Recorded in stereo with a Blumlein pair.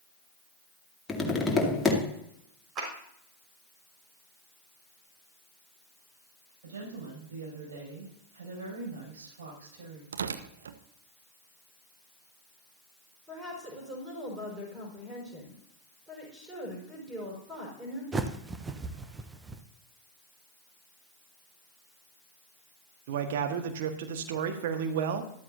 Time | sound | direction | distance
1.1 | tapping | 10° left | 2 m
2.8 | a clap | 35° right | 5 m
6.6 | a woman speaking | 60° right | 7 m
10.1 | tearing paper | 65° right | 0.8 m
13.3 | a woman speaking | 20° right | 5.5 m
18.1 | a bird | 15° right | 0.9 m
23.1 | a man speaking | 55° right | 1.6 m